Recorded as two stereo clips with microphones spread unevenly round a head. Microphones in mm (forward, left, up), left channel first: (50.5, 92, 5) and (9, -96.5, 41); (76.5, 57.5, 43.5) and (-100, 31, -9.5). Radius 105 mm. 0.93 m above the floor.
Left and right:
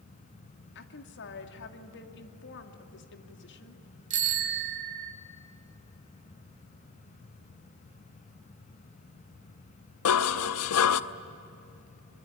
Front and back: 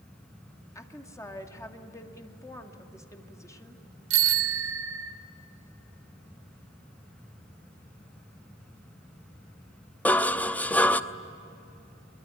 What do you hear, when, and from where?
0.8 s a woman speaking: 90° left, 2.5 m
4.1 s a bicycle bell: 160° right, 2.5 m
10.1 s dishes clattering: 90° left, 0.7 m